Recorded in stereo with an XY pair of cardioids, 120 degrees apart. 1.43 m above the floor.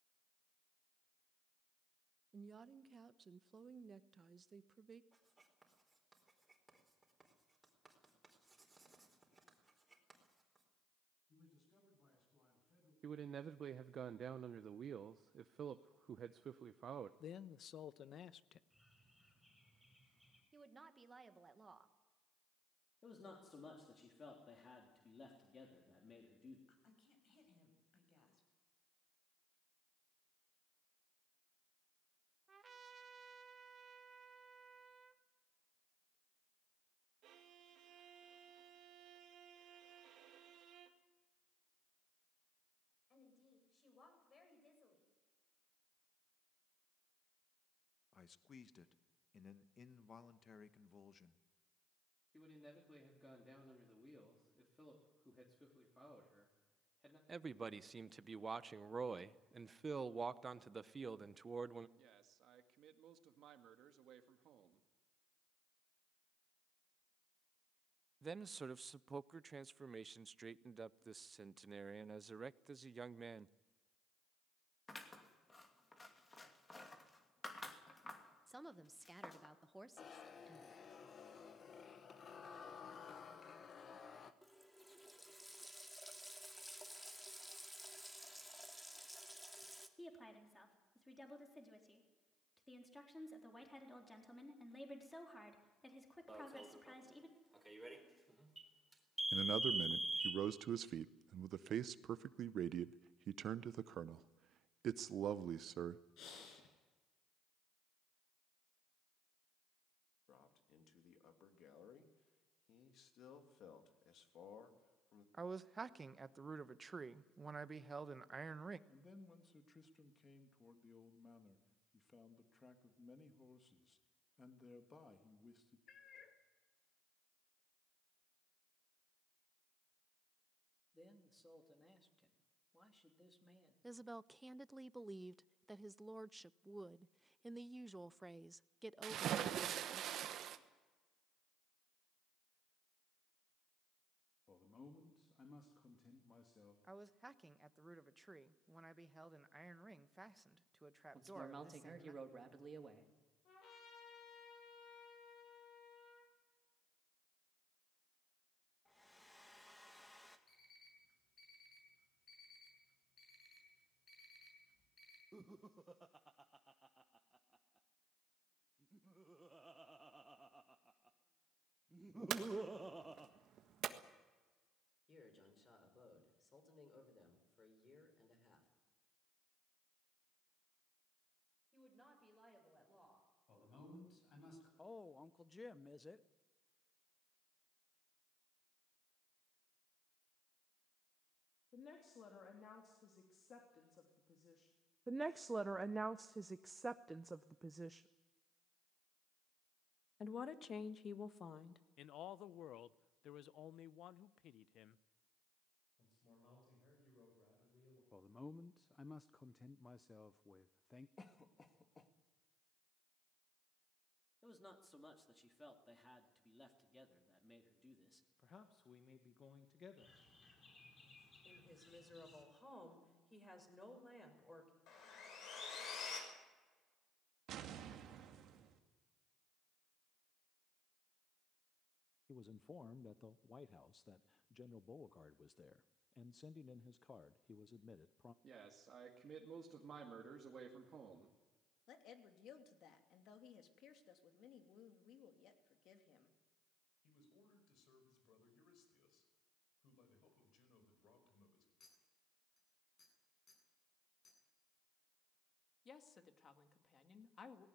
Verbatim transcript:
In yachting caps and flowing neckties, they pervade He was discovered by a squad of federal... He would inevitably have gone down under the wheels if Philip, who had swiftly followed. Then the Sultan asked him. He would not be liable at law. It was not so much that she felt they had to be left together that made her do that. I can't hit him, I gasped. And indeed, she walked very dizzily. I squeezed it in an involuntary convulsion. He would inevitably have gone down under the wheels if Philip, who had swiftly followed her, had not... Everybody seemed to be watching Roy, and Phil walked onto the field and toward one... Yes, I commit most of my murders away from home. Then a sort of sepulchral transformation straightened up this centenarian as erect as a young man. Some of them scattered about the horses, and he applied himself, with redoubled assiduity, to the instructions of the white-headed old gentleman and labored so hard that his quick progress surprised even... Okay, you ready? Mm-hmm. In another minute, he rose to his feet, and with a face perfectly radiant, he turned to the colonel. "It's lovely, sir." Dropped into the upper gallery, he still felt as far from... I was hacking at the root of a tree when I beheld an iron ring. And then when Sir Tristram came toward the old manor, he found the track of many horses, and thereby he wist it. Then the Sultan asked him, why should this man... Isabel candidly believed that his lordship would, in the usual phrase, get over it. For the moment, I must content myself. I was hacking at the root of a tree when I beheld an iron ring fastened to a trap Once door. Once more mounting her, he rode rapidly away. Here John Shah abode, sultaning over them for a year and a half. He would not be liable at law. For the moment, I must... Oh, Uncle Jim, is it? The next letter announced his acceptance of the position. The next letter announced his acceptance of the position. And what a change he will find. In all the world, there was only one who pitied him. Once more mounting her, he rode rapidly away. For the moment, I must content myself with thank you. It was not so much that she felt they had to be left together that made her do this. Perhaps we may be going together. In his miserable home, he has no lamp or... He was informed at the White House that General Beauregard was there, and sending in his card, he was admitted promptly. Yes, I commit most of my murders away from home. Let Edward yield to that, and though he has pierced us with many wounds, we will yet forgive him. He was ordered to serve his brother Eurystheus, who by the help of Juno had robbed him of his... Yes, said the traveling companion, I will...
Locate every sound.
2.3 s a woman speaking: 35° right, 1.1 m
5.1 s writing: 15° right, 4.5 m
11.3 s a man speaking: 45° left, 9.5 m
13.0 s a man speaking: 45° right, 0.7 m
17.2 s a man speaking: 55° left, 0.9 m
18.7 s a bird: straight ahead, 7.5 m
20.5 s a woman speaking: 25° right, 1.8 m
23.0 s a man speaking: 35° left, 3.5 m
26.7 s a woman speaking: 55° left, 7.5 m
32.5 s a trumpet: 30° right, 1.4 m
37.2 s a violin: 65° right, 2.5 m
43.1 s a woman speaking: 40° left, 7.5 m
48.1 s a man speaking: 35° left, 1.0 m
52.3 s a man speaking: 10° left, 3.5 m
57.3 s a man speaking: 25° right, 0.9 m
62.0 s a man speaking: 65° right, 1.9 m
68.2 s a man speaking: 30° right, 0.6 m
74.9 s scissors: 20° left, 2.5 m
78.5 s a woman speaking: 10° right, 1.0 m
80.0 s a zipper: 40° left, 1.4 m
84.4 s a running tap: straight ahead, 2 m
90.0 s a woman speaking: 10° left, 4 m
96.3 s an alarm: 5° right, 4 m
99.3 s a man speaking: 55° right, 0.7 m
106.2 s breathing: 65° left, 5 m
110.3 s a man speaking: 60° left, 3 m
115.3 s a man speaking: 25° right, 1.0 m
118.9 s a man speaking: 25° left, 2 m
125.9 s a cat meowing: 55° left, 2.5 m
130.9 s a man speaking: 10° left, 3.5 m
133.8 s a woman speaking: 10° right, 0.5 m
139.0 s a splash: 60° right, 1.4 m
144.5 s a man speaking: 30° left, 2.5 m
146.8 s a man speaking: 15° right, 1.0 m
151.1 s a man speaking: 30° right, 3 m
153.4 s a trumpet: 65° left, 7.5 m
158.8 s a hair dryer: 10° left, 2.5 m
160.5 s an alarm clock: 45° left, 6.5 m
165.3 s laughter: 15° right, 1.0 m
172.3 s hammering: 60° right, 1.5 m
175.1 s a man speaking: 30° left, 5.5 m
181.7 s a woman speaking: 10° left, 5.5 m
183.5 s a man speaking: 50° left, 9 m
184.8 s a woman speaking: 15° left, 0.9 m
191.7 s a woman speaking: 45° left, 3 m
195.1 s a woman speaking: 20° right, 0.6 m
200.2 s a woman speaking: 40° left, 1.4 m
202.0 s a man speaking: 65° left, 0.7 m
206.0 s a man speaking: 55° left, 6.5 m
208.1 s a man speaking: 15° left, 0.6 m
211.2 s a cough: 25° left, 1.9 m
214.4 s a man speaking: 10° left, 2.5 m
218.4 s a man speaking: 40° left, 1.5 m
220.0 s a bird: 35° left, 5 m
221.4 s a woman speaking: 15° left, 6 m
224.9 s sawing: 65° left, 6 m
227.5 s an explosion: 65° right, 2 m
232.3 s a man speaking: 25° left, 0.6 m
238.4 s a man speaking: 40° right, 2.5 m
241.9 s a woman speaking: 65° left, 3 m
247.0 s a man speaking: 70° left, 5.5 m
251.8 s a clink: 35° left, 9.5 m
255.8 s a woman speaking: 35° left, 2 m